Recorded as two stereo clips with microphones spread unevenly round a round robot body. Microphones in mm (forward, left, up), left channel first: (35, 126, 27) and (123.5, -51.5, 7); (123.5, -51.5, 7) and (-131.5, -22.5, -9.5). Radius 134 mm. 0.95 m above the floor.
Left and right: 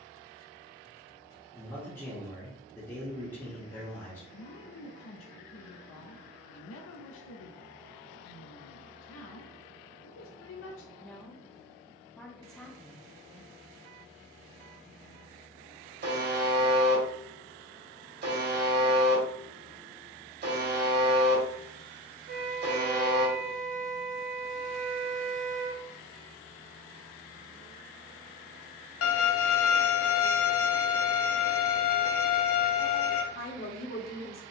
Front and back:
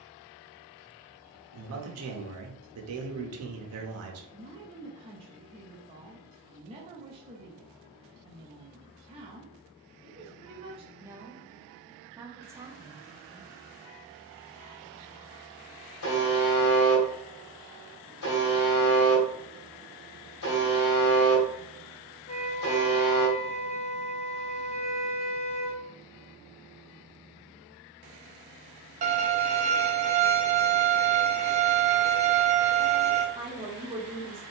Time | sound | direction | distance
1.5 | a man speaking | 160° right | 1.2 m
4.3 | a woman speaking | 105° left | 0.6 m
11.0 | a woman speaking | 140° right | 0.7 m
16.0 | a buzzer | 25° right | 1.5 m
22.3 | a flute | 70° right | 0.7 m
29.0 | a violin | 110° left | 0.6 m
33.4 | a woman speaking | 115° left | 0.8 m